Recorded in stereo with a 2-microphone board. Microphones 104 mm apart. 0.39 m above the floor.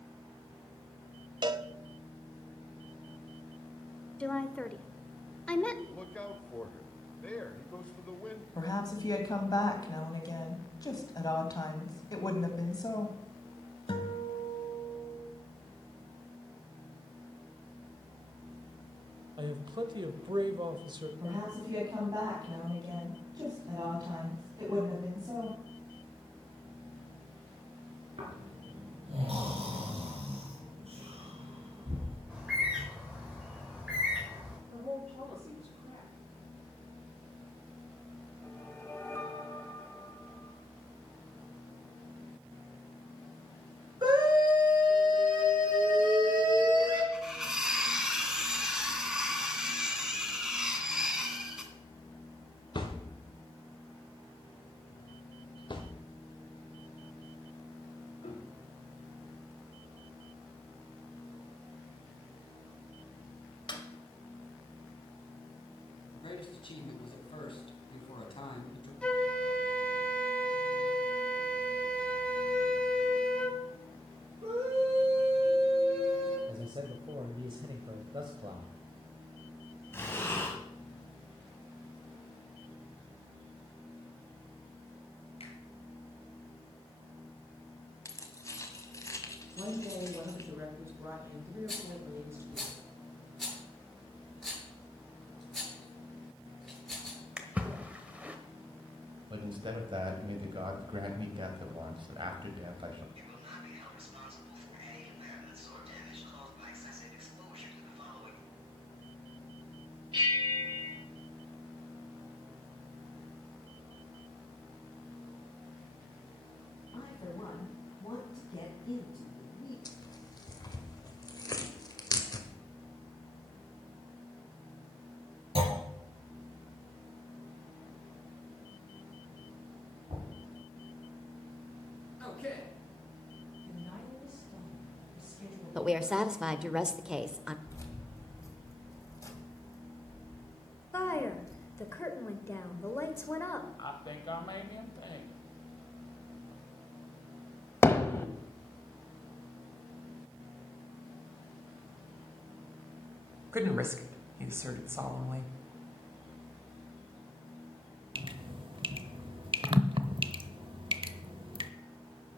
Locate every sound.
1.4 s a cowbell: 50° right (ahead or behind), 0.6 m
4.2 s a woman speaking: 10° left (ahead or behind), 0.9 m
5.9 s a man speaking: 15° left (ahead or behind), 1.3 m
8.6 s a woman speaking: 40° left (ahead or behind), 2.5 m
13.9 s a guitar: 55° left (ahead or behind), 2 m
19.4 s a man speaking: 50° right (ahead or behind), 1.2 m
21.2 s a woman speaking: 40° right (ahead or behind), 3 m
28.2 s snoring: 75° right (ahead or behind), 4 m
32.3 s a bird: 10° right (ahead or behind), 7.5 m
34.7 s a woman speaking: 75° right (ahead or behind), 7.5 m
38.4 s a whoosh: 25° left (ahead or behind), 3 m
44.0 s a scream: 45° right (ahead or behind), 5 m
47.1 s cutlery clinking: 5° right (ahead or behind), 1.7 m
52.8 s a thud: 45° left (ahead or behind), 2 m
58.2 s a piano: 80° left, 4.5 m
63.7 s a snare drum: 50° left (ahead or behind), 1.9 m
66.2 s a man speaking: 55° left (ahead or behind), 3 m
69.0 s a flute: 10° left (ahead or behind), 1.3 m
74.4 s a scream: 70° right (ahead or behind), 7.5 m
76.5 s a man speaking: 50° right (ahead or behind), 1.4 m
79.9 s breathing: 20° left (ahead or behind), 2.5 m
85.4 s a finger snap: 70° left (ahead or behind), 4 m
88.0 s keys jangling: 30° left (ahead or behind), 1.5 m
89.5 s a woman speaking: 25° right (ahead or behind), 4.5 m
91.7 s a rattle: centre (ahead or behind), 7.5 m
97.4 s a splash: 15° right (ahead or behind), 1.5 m
99.3 s a man speaking: 55° right (ahead or behind), 2.5 m
103.2 s a man speaking: 65° right (ahead or behind), 5.5 m
110.1 s a bell: 50° right (ahead or behind), 6 m
116.9 s a woman speaking: 40° left (ahead or behind), 2.5 m
119.8 s tearing paper: 40° left (ahead or behind), 1.7 m
125.5 s a clunk: 70° right (ahead or behind), 3.5 m
130.1 s knocking: 75° right (ahead or behind), 8.5 m
132.2 s a man speaking: 10° left (ahead or behind), 4 m
133.7 s a woman speaking: 10° right (ahead or behind), 7.5 m
135.8 s a woman speaking: 5° right (ahead or behind), 0.9 m
137.7 s keys jangling: 30° left (ahead or behind), 1.9 m
140.9 s a woman speaking: 25° left (ahead or behind), 1.6 m
143.8 s a woman speaking: 45° left (ahead or behind), 1.9 m
147.8 s hammering: 20° left (ahead or behind), 0.9 m
153.5 s a woman speaking: 25° right (ahead or behind), 1.6 m
158.2 s dripping: 55° right (ahead or behind), 0.7 m